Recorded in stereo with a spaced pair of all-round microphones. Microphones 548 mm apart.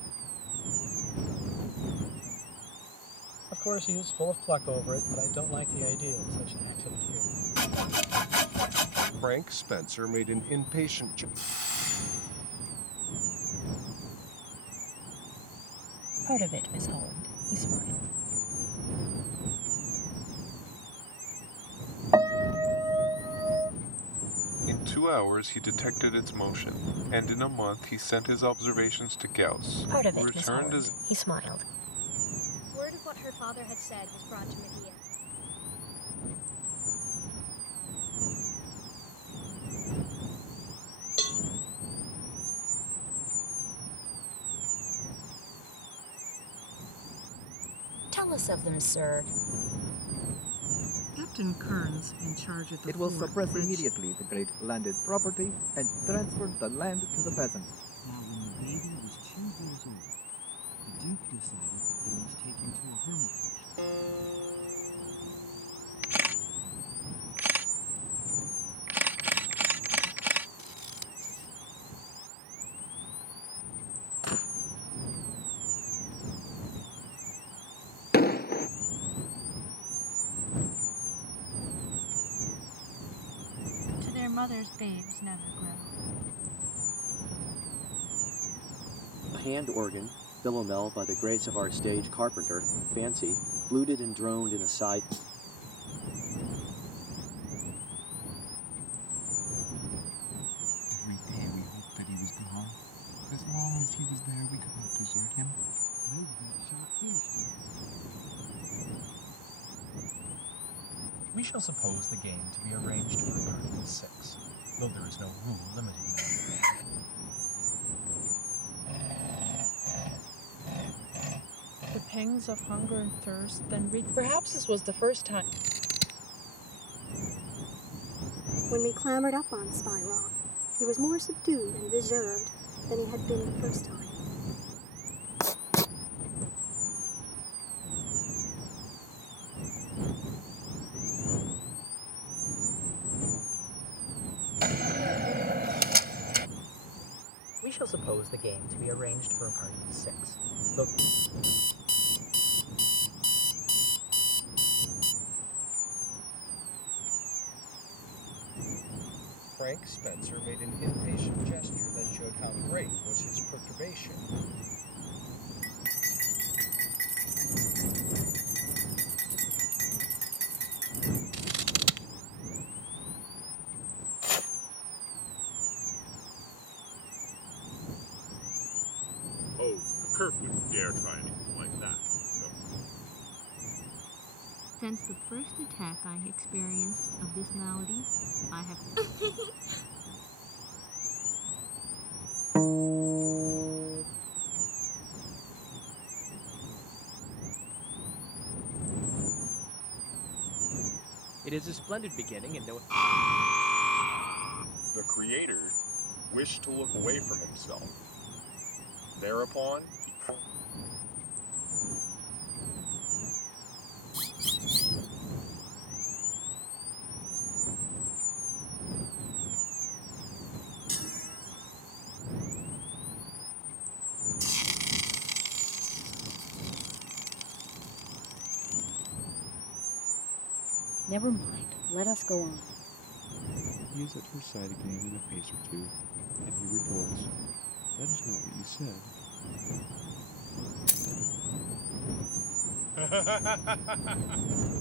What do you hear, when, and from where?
3.5 s a man speaking: 10° left (ahead or behind)
7.6 s sawing: 55° left (ahead or behind)
9.2 s a man speaking: 65° right (ahead or behind)
11.3 s a hiss: 75° right (ahead or behind)
16.2 s a woman speaking: 15° right (ahead or behind)
22.1 s a piano: 5° right (ahead or behind)
24.7 s a man speaking: 60° left (ahead or behind)
29.9 s a woman speaking: 55° left (ahead or behind)
32.7 s a woman speaking: 85° left
41.2 s a cowbell: 70° left (ahead or behind)
48.1 s a woman speaking: 55° left (ahead or behind)
51.2 s a woman speaking: 25° right (ahead or behind)
52.9 s a man speaking: 5° left (ahead or behind)
58.0 s a man speaking: 40° left (ahead or behind)
63.8 s a guitar: 70° right (ahead or behind)
66.0 s a camera shutter: 5° right (ahead or behind)
70.6 s scissors: 40° right (ahead or behind)
74.2 s a gunshot: 30° left (ahead or behind)
78.1 s an explosion: 20° left (ahead or behind)
84.0 s a woman speaking: 80° right
89.3 s a man speaking: 10° right (ahead or behind)
95.1 s a snare drum: 10° right (ahead or behind)
100.9 s a man speaking: 55° left (ahead or behind)
106.0 s a man speaking: 50° left (ahead or behind)
111.3 s a man speaking: 60° right (ahead or behind)
116.2 s breathing: 15° right (ahead or behind)
118.9 s a drill: 85° right
121.9 s a woman speaking: 70° right (ahead or behind)
124.2 s a woman speaking: 15° right (ahead or behind)
125.5 s scissors: 70° right (ahead or behind)
128.7 s a woman speaking: 5° right (ahead or behind)
135.4 s writing: 5° left (ahead or behind)
144.6 s a door slam: 15° right (ahead or behind)
147.6 s a man speaking: 80° left
151.0 s an alarm clock: 65° left (ahead or behind)
159.6 s a man speaking: 15° left (ahead or behind)
165.6 s cutlery clinking: 60° right (ahead or behind)
171.3 s scissors: 75° right (ahead or behind)
174.2 s chopping: 80° left
179.6 s a man speaking: 25° left (ahead or behind)
184.8 s a woman speaking: centre (ahead or behind)
189.0 s a giggle: 5° right (ahead or behind)
192.6 s a guitar: 5° right (ahead or behind)
201.4 s a man speaking: centre (ahead or behind)
202.9 s a car horn: 35° left (ahead or behind)
204.9 s a man speaking: 85° left
210.2 s a thud: 75° right (ahead or behind)
214.1 s a siren: 40° left (ahead or behind)
220.9 s a chime: 25° left (ahead or behind)
224.4 s frying: 35° left (ahead or behind)
231.1 s a woman speaking: 15° left (ahead or behind)
233.9 s a man speaking: 15° left (ahead or behind)
240.9 s keys jangling: 55° left (ahead or behind)
242.9 s laughter: 65° right (ahead or behind)